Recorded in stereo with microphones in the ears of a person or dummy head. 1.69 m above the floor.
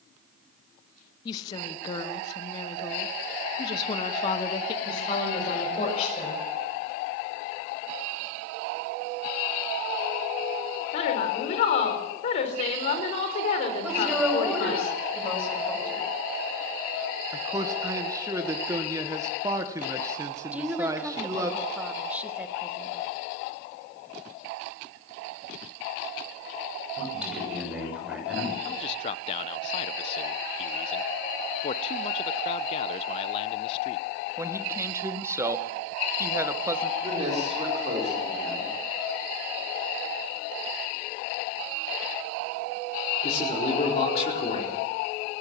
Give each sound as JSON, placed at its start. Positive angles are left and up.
{"t": 1.2, "sound": "a woman speaking", "side_deg": 40, "distance_m": 1.3}
{"t": 4.8, "sound": "a woman speaking", "side_deg": 50, "distance_m": 6.5}
{"t": 10.9, "sound": "a woman speaking", "side_deg": 40, "distance_m": 4.5}
{"t": 13.8, "sound": "a woman speaking", "side_deg": 5, "distance_m": 7.5}
{"t": 17.3, "sound": "a man speaking", "side_deg": -10, "distance_m": 1.6}
{"t": 20.5, "sound": "a woman speaking", "side_deg": 0, "distance_m": 1.7}
{"t": 27.0, "sound": "a man speaking", "side_deg": -10, "distance_m": 7.5}
{"t": 28.6, "sound": "a man speaking", "side_deg": 45, "distance_m": 1.0}
{"t": 34.4, "sound": "a man speaking", "side_deg": -10, "distance_m": 1.7}
{"t": 37.0, "sound": "a man speaking", "side_deg": -40, "distance_m": 5.5}
{"t": 43.2, "sound": "a man speaking", "side_deg": 50, "distance_m": 4.5}